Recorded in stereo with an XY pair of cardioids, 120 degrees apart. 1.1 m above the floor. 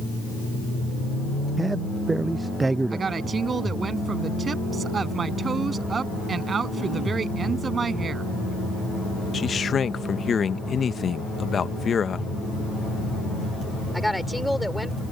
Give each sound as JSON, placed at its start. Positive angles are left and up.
{"t": 1.6, "sound": "a man speaking", "azimuth_deg": -15}
{"t": 2.9, "sound": "a woman speaking", "azimuth_deg": -35}
{"t": 9.3, "sound": "a man speaking", "azimuth_deg": 35}
{"t": 13.9, "sound": "a woman speaking", "azimuth_deg": 0}